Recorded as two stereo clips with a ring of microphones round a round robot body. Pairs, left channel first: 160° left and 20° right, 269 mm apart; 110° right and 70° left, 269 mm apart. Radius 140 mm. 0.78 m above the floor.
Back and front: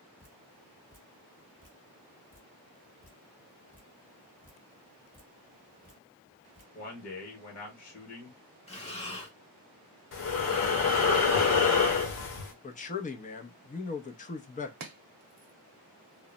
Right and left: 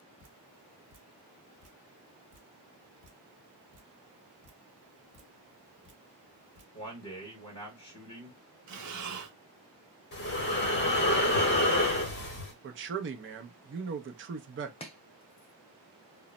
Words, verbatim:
One day, he went out shooting. But surely, ma'am, you know the truth better.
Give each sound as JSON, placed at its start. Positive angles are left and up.
{"t": 0.2, "sound": "dripping", "azimuth_deg": 75, "distance_m": 1.0}
{"t": 6.7, "sound": "a man speaking", "azimuth_deg": -170, "distance_m": 1.1}
{"t": 8.7, "sound": "breathing", "azimuth_deg": 90, "distance_m": 0.8}
{"t": 10.1, "sound": "breathing", "azimuth_deg": -165, "distance_m": 0.9}
{"t": 12.6, "sound": "a man speaking", "azimuth_deg": 100, "distance_m": 0.6}
{"t": 14.8, "sound": "chopping", "azimuth_deg": -40, "distance_m": 0.7}